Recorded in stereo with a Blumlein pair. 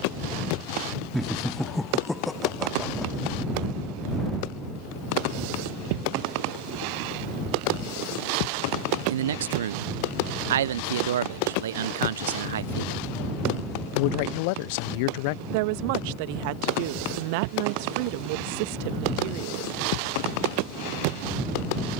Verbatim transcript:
In the next room, Ivan Fyodorovich lay unconscious in a high fever. Would write your letters under your direction. There was much that he had to do, and that night's freedom would assist him materially.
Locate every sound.
1.1 s laughter: 5° right; by 3.2 s 10° left
9.1 s a man speaking: 60° right
13.9 s a man speaking: 45° left
15.5 s a woman speaking: 45° right